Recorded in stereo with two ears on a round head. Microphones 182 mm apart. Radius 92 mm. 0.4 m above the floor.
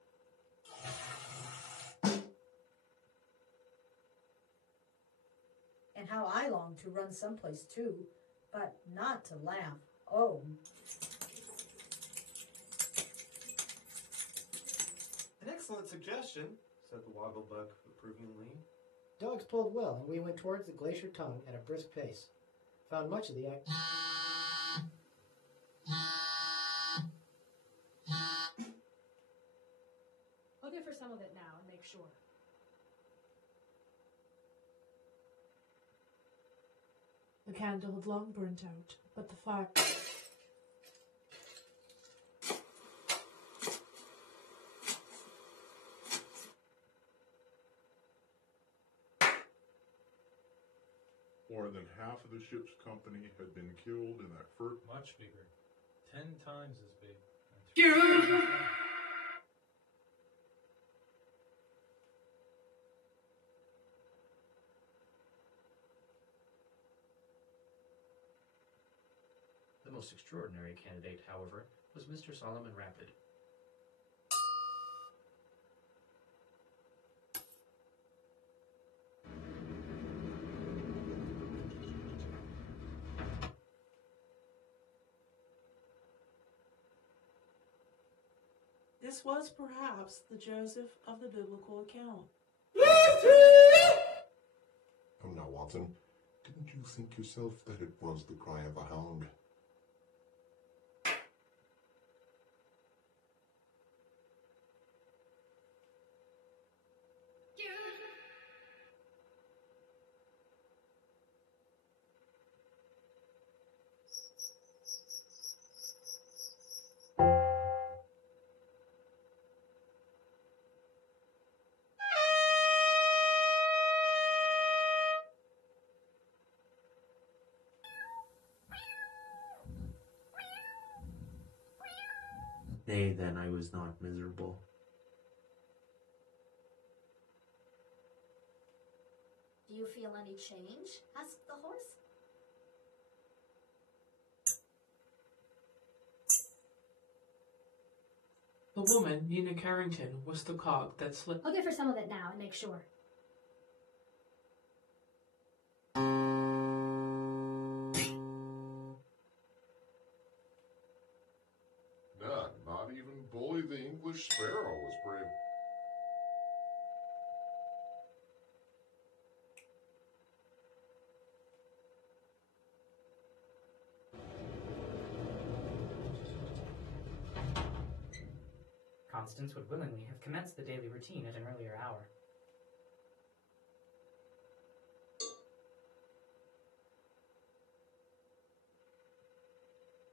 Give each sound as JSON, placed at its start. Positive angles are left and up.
{"t": 0.7, "sound": "a toilet flushing", "side_deg": 25, "distance_m": 1.1}
{"t": 2.0, "sound": "a snare drum", "side_deg": 60, "distance_m": 2.0}
{"t": 6.0, "sound": "a woman speaking", "side_deg": 55, "distance_m": 2.5}
{"t": 10.7, "sound": "keys jangling", "side_deg": -25, "distance_m": 0.6}
{"t": 15.4, "sound": "a man speaking", "side_deg": 40, "distance_m": 2.0}
{"t": 19.2, "sound": "a man speaking", "side_deg": 25, "distance_m": 0.9}
{"t": 23.7, "sound": "a phone buzzing", "side_deg": -35, "distance_m": 0.9}
{"t": 28.6, "sound": "a snare drum", "side_deg": -50, "distance_m": 0.7}
{"t": 30.6, "sound": "a woman speaking", "side_deg": -15, "distance_m": 1.0}
{"t": 37.5, "sound": "a woman speaking", "side_deg": -35, "distance_m": 0.9}
{"t": 39.8, "sound": "breaking glass", "side_deg": -45, "distance_m": 0.7}
{"t": 42.4, "sound": "chopping", "side_deg": 15, "distance_m": 0.5}
{"t": 49.2, "sound": "a clap", "side_deg": 35, "distance_m": 0.6}
{"t": 51.5, "sound": "a man speaking", "side_deg": 5, "distance_m": 0.8}
{"t": 54.8, "sound": "a man speaking", "side_deg": -30, "distance_m": 1.7}
{"t": 57.8, "sound": "singing", "side_deg": -45, "distance_m": 0.7}
{"t": 69.8, "sound": "a man speaking", "side_deg": 50, "distance_m": 2.5}
{"t": 74.3, "sound": "a bell", "side_deg": 35, "distance_m": 0.9}
{"t": 77.3, "sound": "keys jangling", "side_deg": -30, "distance_m": 1.0}
{"t": 79.2, "sound": "a sliding door", "side_deg": 55, "distance_m": 1.3}
{"t": 89.0, "sound": "a woman speaking", "side_deg": 40, "distance_m": 1.6}
{"t": 92.8, "sound": "a scream", "side_deg": 50, "distance_m": 1.7}
{"t": 95.2, "sound": "a man speaking", "side_deg": 30, "distance_m": 1.3}
{"t": 101.0, "sound": "a clap", "side_deg": -40, "distance_m": 1.3}
{"t": 107.6, "sound": "singing", "side_deg": -55, "distance_m": 0.7}
{"t": 114.1, "sound": "a bird", "side_deg": 15, "distance_m": 0.7}
{"t": 117.2, "sound": "a bell", "side_deg": 10, "distance_m": 1.2}
{"t": 122.0, "sound": "a trumpet", "side_deg": -30, "distance_m": 1.6}
{"t": 127.8, "sound": "a cat meowing", "side_deg": 20, "distance_m": 0.7}
{"t": 132.9, "sound": "a man speaking", "side_deg": -15, "distance_m": 0.8}
{"t": 139.7, "sound": "a woman speaking", "side_deg": 65, "distance_m": 1.9}
{"t": 144.5, "sound": "hammering", "side_deg": -75, "distance_m": 0.5}
{"t": 148.8, "sound": "a woman speaking", "side_deg": 55, "distance_m": 1.8}
{"t": 151.4, "sound": "a woman speaking", "side_deg": -15, "distance_m": 0.8}
{"t": 155.9, "sound": "a guitar", "side_deg": -20, "distance_m": 1.4}
{"t": 157.9, "sound": "a clunk", "side_deg": 10, "distance_m": 0.7}
{"t": 162.1, "sound": "a man speaking", "side_deg": -25, "distance_m": 1.6}
{"t": 164.3, "sound": "a clink", "side_deg": 10, "distance_m": 0.9}
{"t": 169.6, "sound": "a finger snap", "side_deg": 15, "distance_m": 0.9}
{"t": 174.1, "sound": "a sliding door", "side_deg": 25, "distance_m": 1.3}
{"t": 179.1, "sound": "a man speaking", "side_deg": -10, "distance_m": 1.3}
{"t": 185.2, "sound": "a cowbell", "side_deg": -5, "distance_m": 1.3}